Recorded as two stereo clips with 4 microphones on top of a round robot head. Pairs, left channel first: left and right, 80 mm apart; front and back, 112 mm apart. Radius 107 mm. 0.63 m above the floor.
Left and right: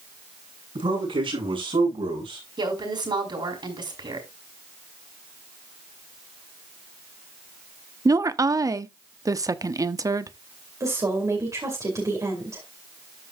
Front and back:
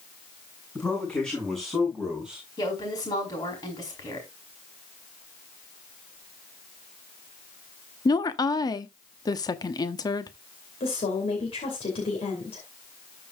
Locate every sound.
0.8 s a man speaking: 80° right, 8 m; by 2.4 s 95° right, 6.5 m
2.6 s a woman speaking: 60° right, 5 m
8.1 s a woman speaking: 50° right, 1.0 m
10.8 s a woman speaking: 40° right, 3 m